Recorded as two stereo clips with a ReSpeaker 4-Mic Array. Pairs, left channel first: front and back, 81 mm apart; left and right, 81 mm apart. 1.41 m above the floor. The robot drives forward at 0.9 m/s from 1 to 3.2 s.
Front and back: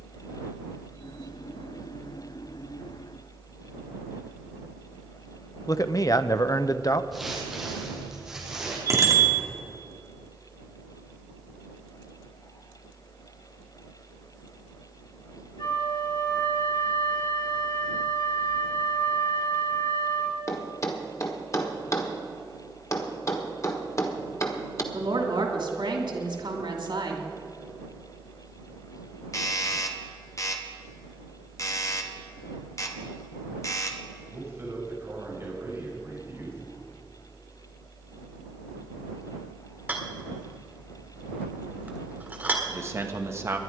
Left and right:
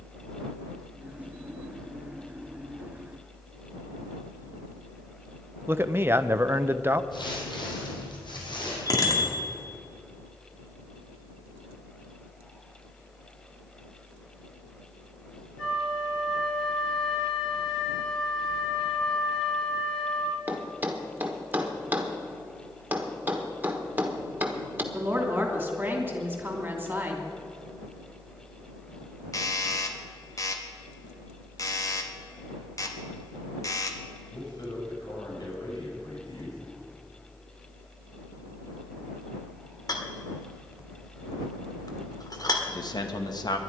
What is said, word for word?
Look at me, I never earned a dollar. The Lord of Arc was sprang to his comrade's side. We'll fit up the car and get ready and bring you. Descent on the south.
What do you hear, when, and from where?
5.7 s a man speaking: 35° right, 0.5 m
7.1 s footsteps: 90° left, 3 m; by 8.8 s 95° left, 4 m
8.9 s a bicycle bell: 130° left, 2 m
15.6 s a flute: 10° left, 3.5 m
20.5 s a thud: 30° right, 1.3 m
24.9 s a woman speaking: 155° right, 2.5 m
29.3 s a doorbell: 45° left, 1.3 m
34.3 s a man speaking: 125° left, 5.5 m
39.9 s a rattle: 115° left, 1.6 m
42.7 s a man speaking: 125° left, 1.4 m